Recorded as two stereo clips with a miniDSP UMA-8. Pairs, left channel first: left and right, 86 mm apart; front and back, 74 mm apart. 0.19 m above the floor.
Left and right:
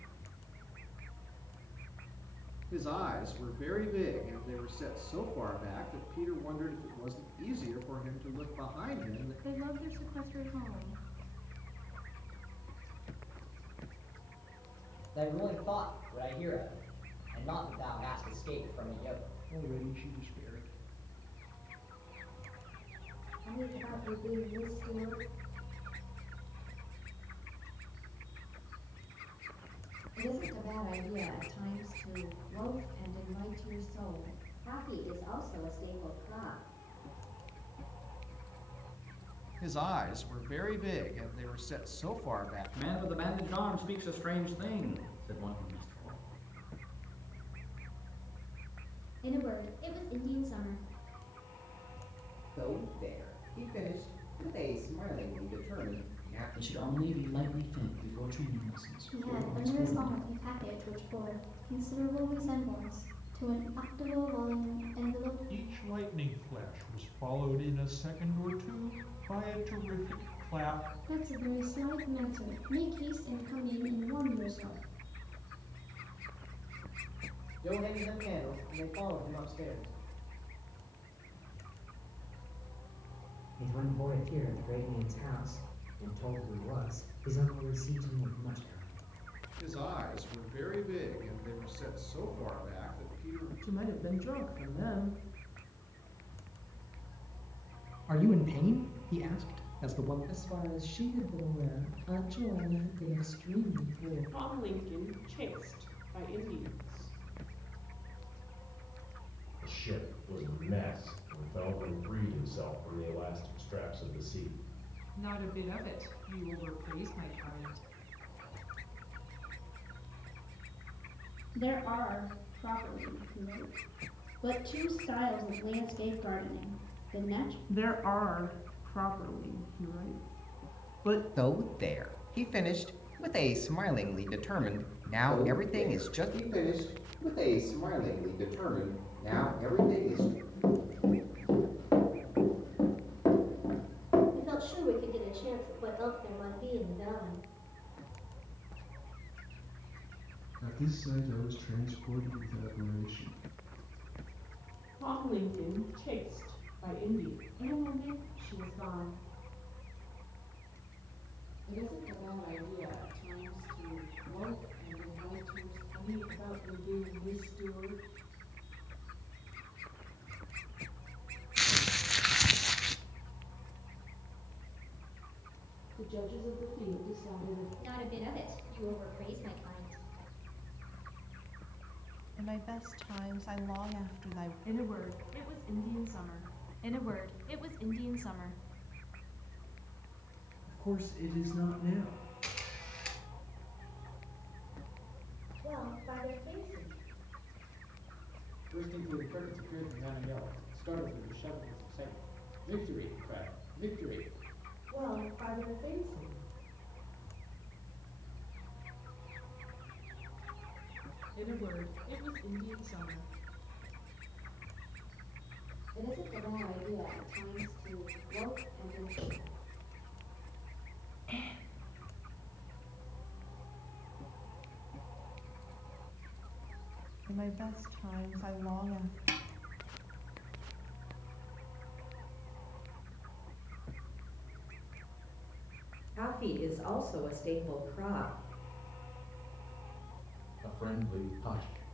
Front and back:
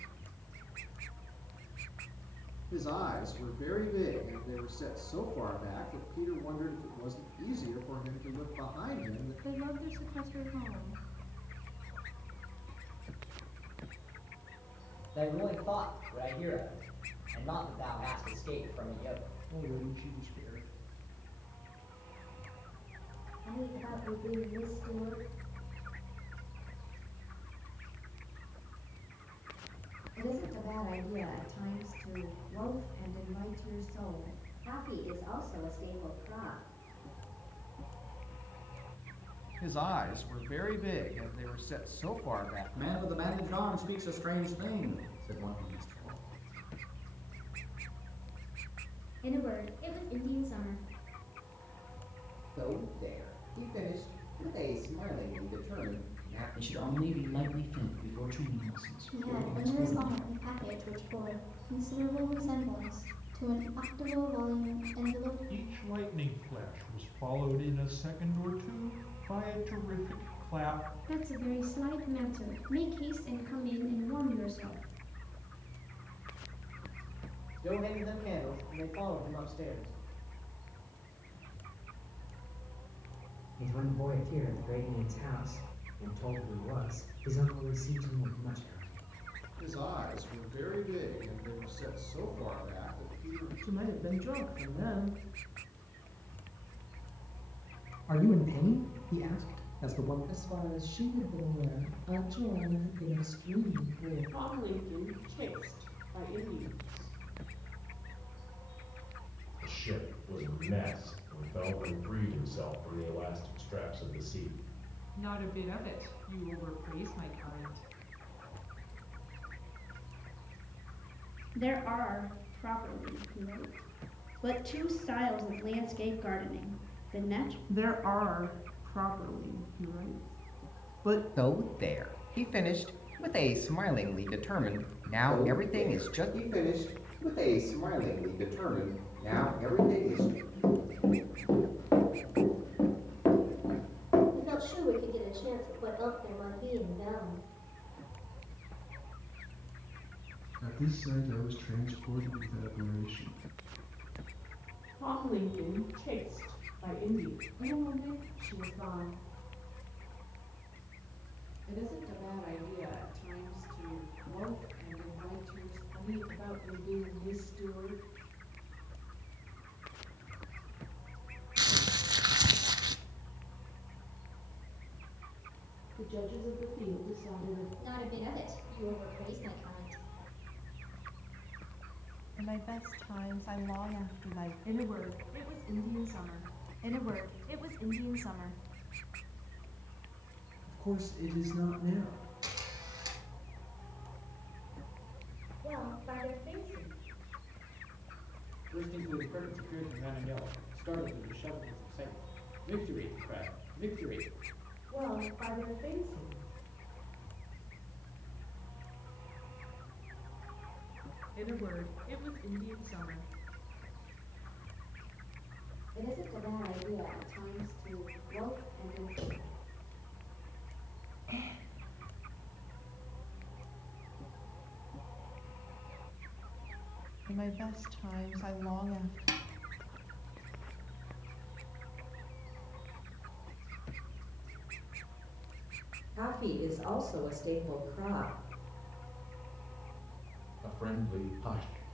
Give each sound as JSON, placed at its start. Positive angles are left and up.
{"t": 2.7, "sound": "a man speaking", "azimuth_deg": 0, "distance_m": 1.7}
{"t": 9.4, "sound": "a woman speaking", "azimuth_deg": -145, "distance_m": 1.8}
{"t": 15.2, "sound": "a man speaking", "azimuth_deg": 65, "distance_m": 7.5}
{"t": 19.5, "sound": "a man speaking", "azimuth_deg": -165, "distance_m": 3.5}
{"t": 23.4, "sound": "a woman speaking", "azimuth_deg": 60, "distance_m": 7.5}
{"t": 30.2, "sound": "a woman speaking", "azimuth_deg": 45, "distance_m": 4.0}
{"t": 34.6, "sound": "a woman speaking", "azimuth_deg": 130, "distance_m": 4.0}
{"t": 39.6, "sound": "a man speaking", "azimuth_deg": 5, "distance_m": 1.1}
{"t": 42.8, "sound": "a man speaking", "azimuth_deg": 160, "distance_m": 2.5}
{"t": 49.2, "sound": "a woman speaking", "azimuth_deg": 55, "distance_m": 4.0}
{"t": 52.6, "sound": "a man speaking", "azimuth_deg": 155, "distance_m": 3.5}
{"t": 56.5, "sound": "a man speaking", "azimuth_deg": 70, "distance_m": 4.5}
{"t": 59.1, "sound": "a woman speaking", "azimuth_deg": -160, "distance_m": 6.0}
{"t": 65.5, "sound": "a man speaking", "azimuth_deg": -155, "distance_m": 1.6}
{"t": 71.1, "sound": "a woman speaking", "azimuth_deg": -105, "distance_m": 2.5}
{"t": 77.6, "sound": "a man speaking", "azimuth_deg": 75, "distance_m": 7.5}
{"t": 83.6, "sound": "a man speaking", "azimuth_deg": 40, "distance_m": 8.0}
{"t": 89.6, "sound": "a man speaking", "azimuth_deg": -175, "distance_m": 3.5}
{"t": 93.6, "sound": "a woman speaking", "azimuth_deg": 140, "distance_m": 2.5}
{"t": 98.1, "sound": "a man speaking", "azimuth_deg": 0, "distance_m": 1.3}
{"t": 100.3, "sound": "a woman speaking", "azimuth_deg": 175, "distance_m": 3.5}
{"t": 104.3, "sound": "a woman speaking", "azimuth_deg": 175, "distance_m": 4.5}
{"t": 109.6, "sound": "a man speaking", "azimuth_deg": 85, "distance_m": 6.5}
{"t": 115.2, "sound": "a woman speaking", "azimuth_deg": 50, "distance_m": 2.5}
{"t": 121.5, "sound": "a woman speaking", "azimuth_deg": 85, "distance_m": 3.5}
{"t": 127.7, "sound": "a woman speaking", "azimuth_deg": 145, "distance_m": 1.6}
{"t": 131.4, "sound": "a man speaking", "azimuth_deg": 30, "distance_m": 1.0}
{"t": 135.3, "sound": "a man speaking", "azimuth_deg": 55, "distance_m": 7.5}
{"t": 139.3, "sound": "running footsteps", "azimuth_deg": 50, "distance_m": 3.5}
{"t": 144.3, "sound": "a woman speaking", "azimuth_deg": -160, "distance_m": 6.0}
{"t": 150.6, "sound": "a man speaking", "azimuth_deg": 70, "distance_m": 1.8}
{"t": 155.0, "sound": "a woman speaking", "azimuth_deg": 50, "distance_m": 6.5}
{"t": 157.6, "sound": "a woman speaking", "azimuth_deg": 170, "distance_m": 2.5}
{"t": 161.7, "sound": "a woman speaking", "azimuth_deg": 90, "distance_m": 3.5}
{"t": 165.9, "sound": "a woman speaking", "azimuth_deg": 90, "distance_m": 5.5}
{"t": 171.6, "sound": "crumpling", "azimuth_deg": 175, "distance_m": 0.5}
{"t": 176.0, "sound": "a woman speaking", "azimuth_deg": 70, "distance_m": 3.5}
{"t": 177.8, "sound": "a woman speaking", "azimuth_deg": -160, "distance_m": 4.5}
{"t": 182.4, "sound": "a woman speaking", "azimuth_deg": -15, "distance_m": 1.1}
{"t": 184.7, "sound": "a woman speaking", "azimuth_deg": 145, "distance_m": 1.5}
{"t": 186.8, "sound": "a woman speaking", "azimuth_deg": 160, "distance_m": 1.2}
{"t": 190.7, "sound": "a man speaking", "azimuth_deg": 155, "distance_m": 3.5}
{"t": 192.4, "sound": "a camera shutter", "azimuth_deg": 170, "distance_m": 2.5}
{"t": 195.6, "sound": "a woman speaking", "azimuth_deg": -120, "distance_m": 5.5}
{"t": 198.7, "sound": "a man speaking", "azimuth_deg": -130, "distance_m": 4.5}
{"t": 204.9, "sound": "a woman speaking", "azimuth_deg": -120, "distance_m": 5.0}
{"t": 211.4, "sound": "a woman speaking", "azimuth_deg": 65, "distance_m": 2.5}
{"t": 215.9, "sound": "a woman speaking", "azimuth_deg": 50, "distance_m": 7.5}
{"t": 219.2, "sound": "a drawer", "azimuth_deg": -165, "distance_m": 4.0}
{"t": 221.3, "sound": "whispering", "azimuth_deg": 160, "distance_m": 1.4}
{"t": 227.3, "sound": "a woman speaking", "azimuth_deg": -75, "distance_m": 1.5}
{"t": 229.3, "sound": "a snare drum", "azimuth_deg": -150, "distance_m": 1.5}
{"t": 236.2, "sound": "a woman speaking", "azimuth_deg": 155, "distance_m": 4.0}
{"t": 240.6, "sound": "a man speaking", "azimuth_deg": 100, "distance_m": 5.0}